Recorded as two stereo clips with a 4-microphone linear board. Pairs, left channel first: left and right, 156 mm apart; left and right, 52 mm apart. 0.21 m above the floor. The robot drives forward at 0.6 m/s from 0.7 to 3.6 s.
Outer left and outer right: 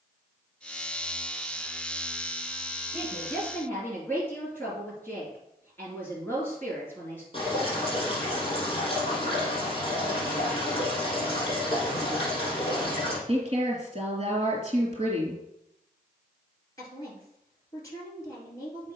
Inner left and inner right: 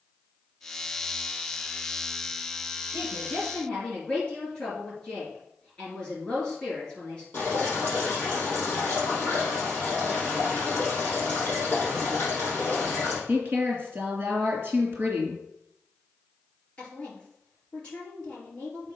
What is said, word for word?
Dick had just been having a great deal of trouble with Jake and was in low spirits when they... Take care, Estelle, thou art too pretty. At length, returning day enabled me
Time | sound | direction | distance
2.9 | a woman speaking | 15° left (ahead or behind) | 2.5 m
7.3 | dripping | 35° left (ahead or behind) | 4.5 m
13.3 | a woman speaking | 35° right (ahead or behind) | 3.5 m
16.8 | a woman speaking | 20° left (ahead or behind) | 4 m